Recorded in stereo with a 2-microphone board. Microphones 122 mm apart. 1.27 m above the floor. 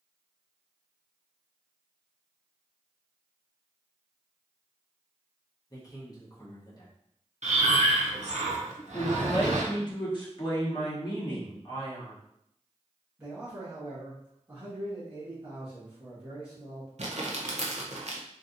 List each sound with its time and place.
5.7 s a man speaking: 30° left (ahead or behind), 1.1 m
7.4 s breathing: 70° right (ahead or behind), 0.6 m
8.9 s a man speaking: 40° left (ahead or behind), 1.2 m
13.2 s a man speaking: 15° right (ahead or behind), 1.1 m
17.0 s crumpling: 65° right (ahead or behind), 0.7 m